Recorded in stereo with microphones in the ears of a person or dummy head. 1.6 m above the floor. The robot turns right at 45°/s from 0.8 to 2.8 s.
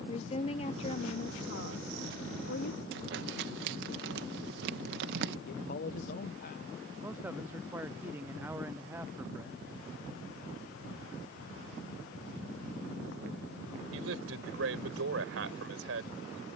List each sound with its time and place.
0.1 s a woman speaking: 40° left; by 2.8 s 130° left
2.9 s crumpling: 70° right (ahead or behind)
5.5 s a man speaking: 55° left (ahead or behind)
7.0 s a man speaking: 15° right (ahead or behind)
13.9 s a man speaking: 75° right (ahead or behind)